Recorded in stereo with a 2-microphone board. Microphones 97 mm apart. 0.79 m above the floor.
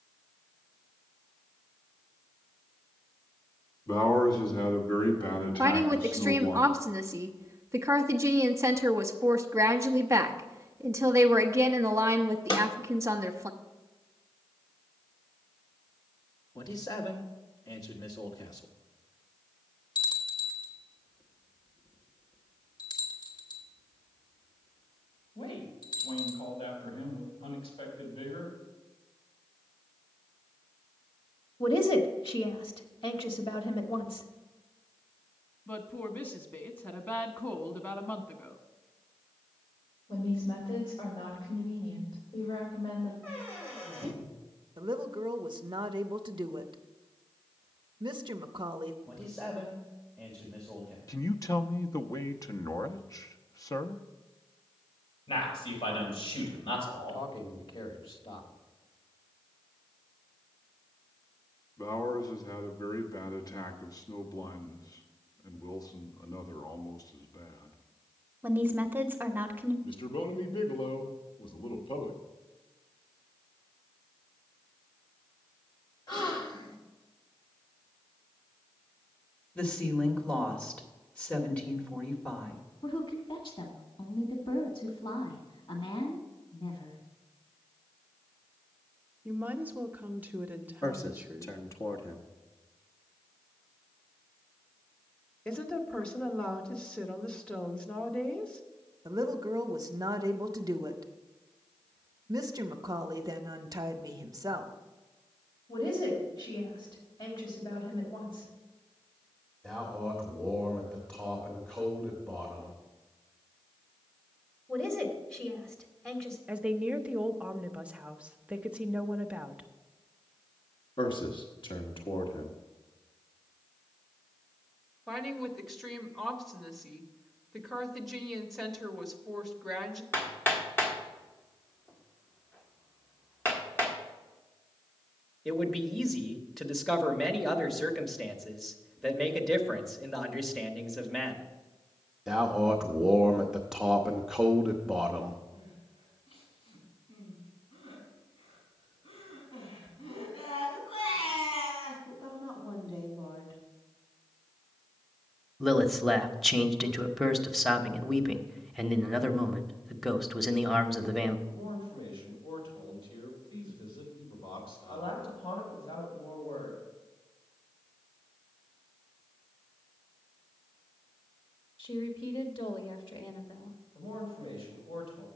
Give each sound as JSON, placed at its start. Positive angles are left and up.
{"t": 3.9, "sound": "a man speaking", "side_deg": 40, "distance_m": 1.5}
{"t": 5.6, "sound": "a woman speaking", "side_deg": -30, "distance_m": 0.8}
{"t": 12.5, "sound": "a snare drum", "side_deg": 55, "distance_m": 1.1}
{"t": 16.6, "sound": "a man speaking", "side_deg": 40, "distance_m": 1.4}
{"t": 19.9, "sound": "a bell", "side_deg": 45, "distance_m": 1.2}
{"t": 25.4, "sound": "a man speaking", "side_deg": 75, "distance_m": 4.0}
{"t": 31.6, "sound": "a woman speaking", "side_deg": 65, "distance_m": 1.3}
{"t": 35.7, "sound": "a woman speaking", "side_deg": 20, "distance_m": 1.0}
{"t": 40.1, "sound": "a woman speaking", "side_deg": 65, "distance_m": 3.0}
{"t": 43.2, "sound": "a squeak", "side_deg": 20, "distance_m": 4.0}
{"t": 44.8, "sound": "a woman speaking", "side_deg": -55, "distance_m": 0.6}
{"t": 49.1, "sound": "a man speaking", "side_deg": 10, "distance_m": 1.7}
{"t": 51.1, "sound": "a man speaking", "side_deg": 35, "distance_m": 0.6}
{"t": 55.3, "sound": "a man speaking", "side_deg": 75, "distance_m": 4.0}
{"t": 57.0, "sound": "a man speaking", "side_deg": 65, "distance_m": 1.9}
{"t": 61.8, "sound": "a man speaking", "side_deg": 40, "distance_m": 1.1}
{"t": 68.4, "sound": "a woman speaking", "side_deg": -20, "distance_m": 0.8}
{"t": 69.8, "sound": "a man speaking", "side_deg": 60, "distance_m": 1.0}
{"t": 76.1, "sound": "a gasp", "side_deg": 45, "distance_m": 1.4}
{"t": 79.5, "sound": "a woman speaking", "side_deg": 15, "distance_m": 1.8}
{"t": 82.8, "sound": "a woman speaking", "side_deg": 60, "distance_m": 1.6}
{"t": 89.2, "sound": "a woman speaking", "side_deg": -20, "distance_m": 0.7}
{"t": 90.8, "sound": "a man speaking", "side_deg": 35, "distance_m": 0.9}
{"t": 95.5, "sound": "a woman speaking", "side_deg": 10, "distance_m": 1.2}
{"t": 99.0, "sound": "a woman speaking", "side_deg": -40, "distance_m": 0.7}
{"t": 105.7, "sound": "a woman speaking", "side_deg": 55, "distance_m": 3.5}
{"t": 109.6, "sound": "a man speaking", "side_deg": 10, "distance_m": 1.8}
{"t": 114.7, "sound": "a woman speaking", "side_deg": 10, "distance_m": 1.9}
{"t": 116.5, "sound": "a woman speaking", "side_deg": -10, "distance_m": 0.7}
{"t": 121.0, "sound": "a man speaking", "side_deg": 60, "distance_m": 1.0}
{"t": 125.1, "sound": "a woman speaking", "side_deg": 0, "distance_m": 1.2}
{"t": 130.1, "sound": "hammering", "side_deg": 25, "distance_m": 1.4}
{"t": 135.4, "sound": "a man speaking", "side_deg": 5, "distance_m": 1.1}
{"t": 142.3, "sound": "a man speaking", "side_deg": -5, "distance_m": 0.6}
{"t": 145.5, "sound": "crying", "side_deg": 85, "distance_m": 5.0}
{"t": 152.1, "sound": "a woman speaking", "side_deg": 50, "distance_m": 5.0}
{"t": 155.6, "sound": "a man speaking", "side_deg": 0, "distance_m": 0.7}
{"t": 161.5, "sound": "a man speaking", "side_deg": 60, "distance_m": 3.5}
{"t": 164.9, "sound": "a woman speaking", "side_deg": 80, "distance_m": 3.5}
{"t": 171.8, "sound": "a woman speaking", "side_deg": 55, "distance_m": 1.5}
{"t": 173.9, "sound": "a man speaking", "side_deg": 70, "distance_m": 4.5}